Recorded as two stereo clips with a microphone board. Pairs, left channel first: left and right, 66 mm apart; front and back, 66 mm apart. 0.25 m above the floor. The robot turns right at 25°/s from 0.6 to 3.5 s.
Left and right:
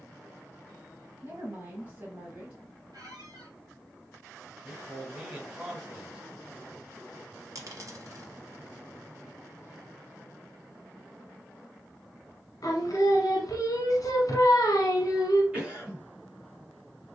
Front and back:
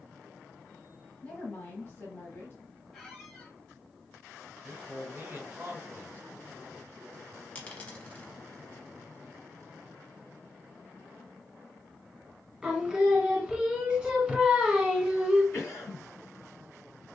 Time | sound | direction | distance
1.2 | a woman speaking | 55° right | 1.2 m
2.9 | a squeak | 90° right | 1.6 m
4.6 | a man speaking | 150° right | 1.1 m
7.5 | a dropped coin | 70° right | 1.0 m
12.6 | singing | 100° left | 1.0 m
15.5 | a cough | 10° right | 1.6 m